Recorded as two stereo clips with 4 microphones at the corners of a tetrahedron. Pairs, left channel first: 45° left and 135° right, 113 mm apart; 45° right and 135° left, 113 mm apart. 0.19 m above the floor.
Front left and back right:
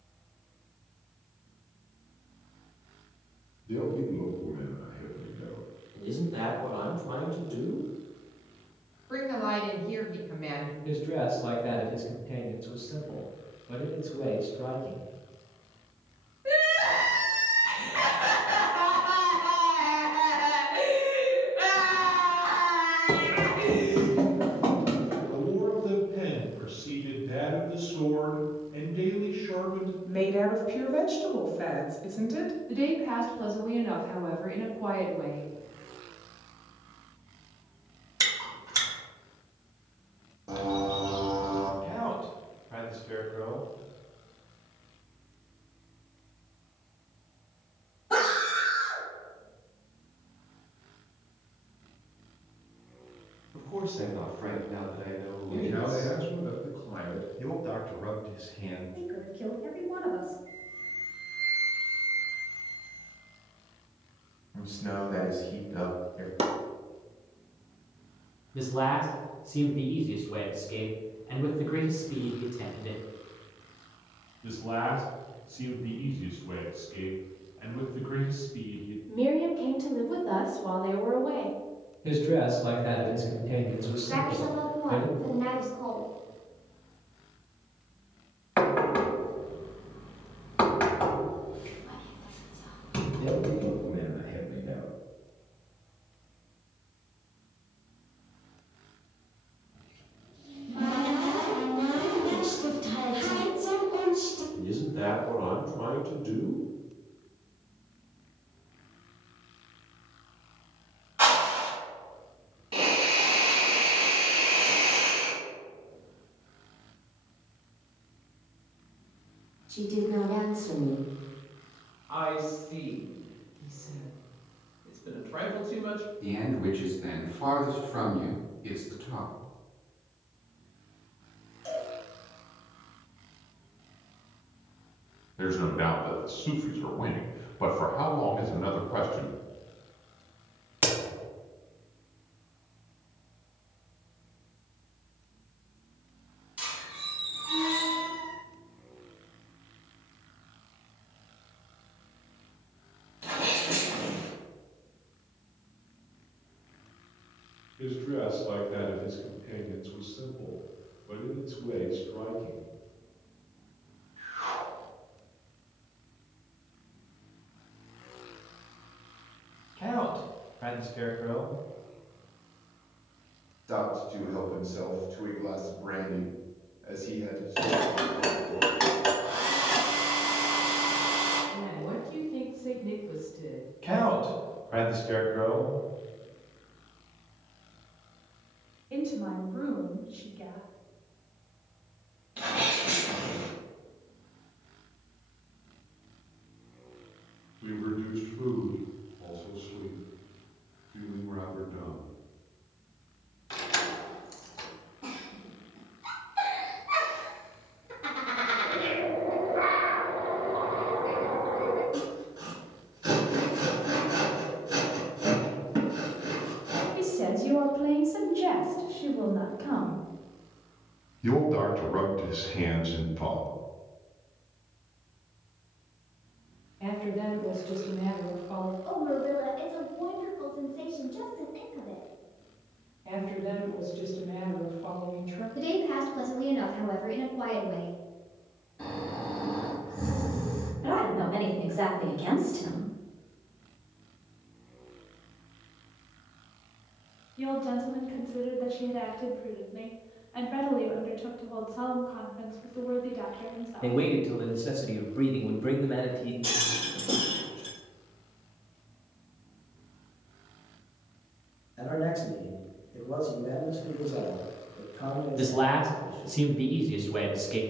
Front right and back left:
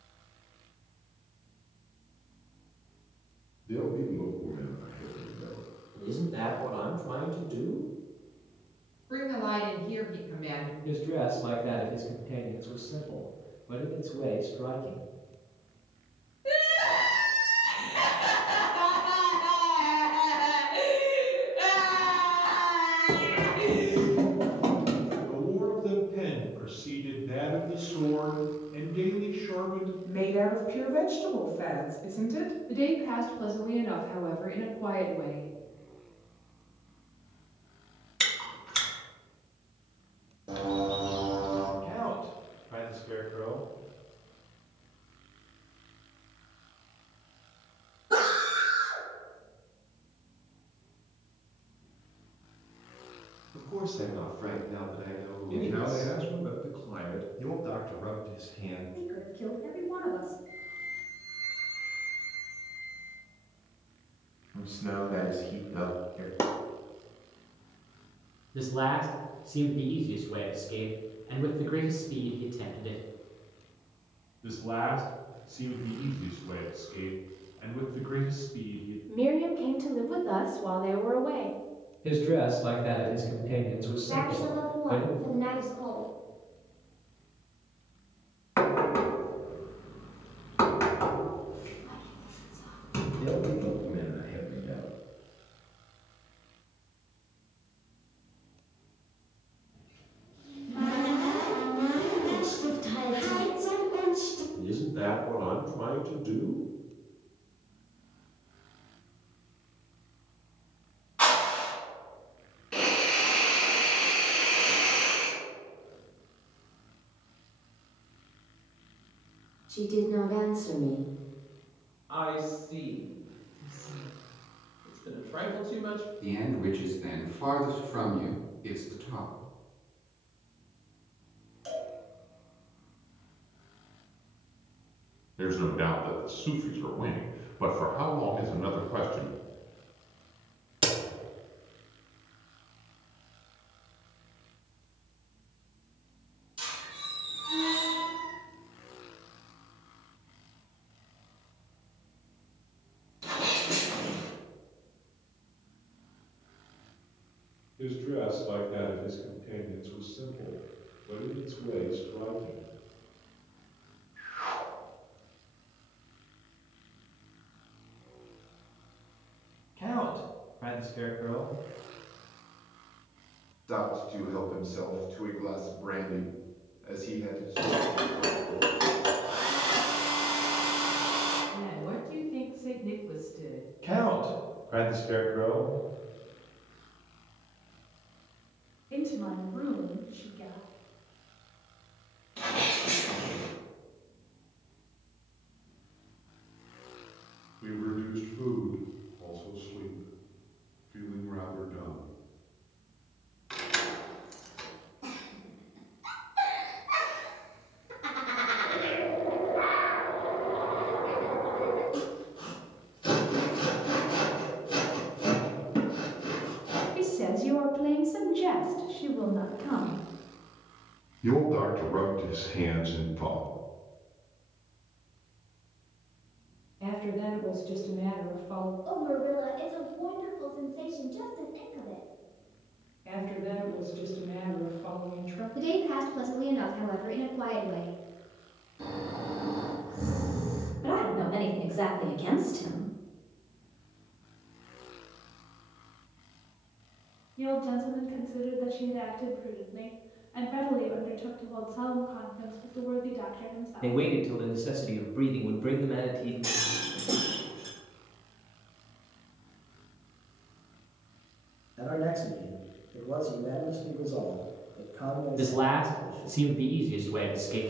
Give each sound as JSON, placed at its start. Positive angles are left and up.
{"t": 3.7, "sound": "a man speaking", "azimuth_deg": -110, "distance_m": 1.9}
{"t": 5.9, "sound": "a man speaking", "azimuth_deg": 180, "distance_m": 2.0}
{"t": 9.1, "sound": "a woman speaking", "azimuth_deg": -40, "distance_m": 1.5}
{"t": 10.8, "sound": "a man speaking", "azimuth_deg": -20, "distance_m": 1.4}
{"t": 16.4, "sound": "crying", "azimuth_deg": -65, "distance_m": 1.1}
{"t": 23.1, "sound": "running footsteps", "azimuth_deg": 125, "distance_m": 0.7}
{"t": 25.2, "sound": "a man speaking", "azimuth_deg": -140, "distance_m": 1.1}
{"t": 30.1, "sound": "a woman speaking", "azimuth_deg": -50, "distance_m": 1.0}
{"t": 32.7, "sound": "a woman speaking", "azimuth_deg": -80, "distance_m": 1.5}
{"t": 38.2, "sound": "chewing", "azimuth_deg": -130, "distance_m": 1.4}
{"t": 40.5, "sound": "a bird", "azimuth_deg": 175, "distance_m": 0.7}
{"t": 41.8, "sound": "a man speaking", "azimuth_deg": -30, "distance_m": 1.7}
{"t": 48.1, "sound": "a scream", "azimuth_deg": 125, "distance_m": 2.0}
{"t": 53.5, "sound": "a man speaking", "azimuth_deg": 165, "distance_m": 1.3}
{"t": 55.5, "sound": "a man speaking", "azimuth_deg": 40, "distance_m": 1.2}
{"t": 57.4, "sound": "a man speaking", "azimuth_deg": -25, "distance_m": 1.8}
{"t": 58.9, "sound": "a woman speaking", "azimuth_deg": -75, "distance_m": 1.1}
{"t": 60.5, "sound": "a flute", "azimuth_deg": -105, "distance_m": 1.5}
{"t": 64.5, "sound": "a man speaking", "azimuth_deg": 80, "distance_m": 1.4}
{"t": 66.4, "sound": "chopping", "azimuth_deg": -110, "distance_m": 0.5}
{"t": 68.5, "sound": "a man speaking", "azimuth_deg": 110, "distance_m": 1.8}
{"t": 74.4, "sound": "a man speaking", "azimuth_deg": 170, "distance_m": 1.8}
{"t": 79.1, "sound": "a woman speaking", "azimuth_deg": -170, "distance_m": 1.8}
{"t": 82.0, "sound": "a man speaking", "azimuth_deg": -165, "distance_m": 1.5}
{"t": 84.1, "sound": "a woman speaking", "azimuth_deg": 145, "distance_m": 1.9}
{"t": 88.6, "sound": "knocking", "azimuth_deg": -20, "distance_m": 0.9}
{"t": 93.2, "sound": "a man speaking", "azimuth_deg": -95, "distance_m": 2.0}
{"t": 99.7, "sound": "a cupboard door", "azimuth_deg": -105, "distance_m": 1.4}
{"t": 104.5, "sound": "a man speaking", "azimuth_deg": 175, "distance_m": 2.0}
{"t": 111.2, "sound": "a whoosh", "azimuth_deg": -100, "distance_m": 1.3}
{"t": 112.7, "sound": "a hiss", "azimuth_deg": -125, "distance_m": 0.9}
{"t": 119.7, "sound": "a woman speaking", "azimuth_deg": -85, "distance_m": 1.4}
{"t": 122.1, "sound": "a woman speaking", "azimuth_deg": 165, "distance_m": 1.6}
{"t": 126.2, "sound": "a man speaking", "azimuth_deg": 180, "distance_m": 1.7}
{"t": 131.7, "sound": "a cowbell", "azimuth_deg": 55, "distance_m": 1.3}
{"t": 135.4, "sound": "a man speaking", "azimuth_deg": 90, "distance_m": 1.1}
{"t": 140.8, "sound": "a crack", "azimuth_deg": 155, "distance_m": 1.1}
{"t": 146.6, "sound": "a squeak", "azimuth_deg": 150, "distance_m": 1.3}
{"t": 153.2, "sound": "a sneeze", "azimuth_deg": 170, "distance_m": 1.3}
{"t": 157.8, "sound": "a man speaking", "azimuth_deg": 155, "distance_m": 1.9}
{"t": 164.2, "sound": "a whoosh", "azimuth_deg": -125, "distance_m": 0.8}
{"t": 169.8, "sound": "a man speaking", "azimuth_deg": -10, "distance_m": 1.2}
{"t": 173.7, "sound": "a man speaking", "azimuth_deg": -110, "distance_m": 1.0}
{"t": 177.6, "sound": "dishes clattering", "azimuth_deg": 130, "distance_m": 0.9}
{"t": 179.2, "sound": "a hair dryer", "azimuth_deg": 155, "distance_m": 1.6}
{"t": 181.5, "sound": "a woman speaking", "azimuth_deg": -155, "distance_m": 1.4}
{"t": 183.8, "sound": "a man speaking", "azimuth_deg": 125, "distance_m": 1.9}
{"t": 188.9, "sound": "a woman speaking", "azimuth_deg": -75, "distance_m": 1.0}
{"t": 192.4, "sound": "a sneeze", "azimuth_deg": -90, "distance_m": 1.1}
{"t": 197.6, "sound": "a man speaking", "azimuth_deg": -120, "distance_m": 1.8}
{"t": 203.5, "sound": "keys jangling", "azimuth_deg": 35, "distance_m": 0.8}
{"t": 205.0, "sound": "a giggle", "azimuth_deg": 150, "distance_m": 1.6}
{"t": 208.6, "sound": "a bird", "azimuth_deg": -80, "distance_m": 0.9}
{"t": 211.9, "sound": "sawing", "azimuth_deg": -85, "distance_m": 1.3}
{"t": 216.9, "sound": "a woman speaking", "azimuth_deg": -130, "distance_m": 1.0}
{"t": 221.2, "sound": "a man speaking", "azimuth_deg": -25, "distance_m": 1.5}
{"t": 226.8, "sound": "a woman speaking", "azimuth_deg": 130, "distance_m": 1.6}
{"t": 228.8, "sound": "a woman speaking", "azimuth_deg": 120, "distance_m": 1.8}
{"t": 233.1, "sound": "a woman speaking", "azimuth_deg": -100, "distance_m": 1.8}
{"t": 235.6, "sound": "a woman speaking", "azimuth_deg": 100, "distance_m": 1.6}
{"t": 238.8, "sound": "snoring", "azimuth_deg": 125, "distance_m": 2.0}
{"t": 240.8, "sound": "a woman speaking", "azimuth_deg": -90, "distance_m": 1.3}
{"t": 247.4, "sound": "a woman speaking", "azimuth_deg": -40, "distance_m": 1.3}
{"t": 253.8, "sound": "a man speaking", "azimuth_deg": 20, "distance_m": 1.0}
{"t": 256.4, "sound": "a rattle", "azimuth_deg": -165, "distance_m": 1.3}
{"t": 261.8, "sound": "a man speaking", "azimuth_deg": 100, "distance_m": 1.8}
{"t": 265.4, "sound": "a man speaking", "azimuth_deg": 135, "distance_m": 1.0}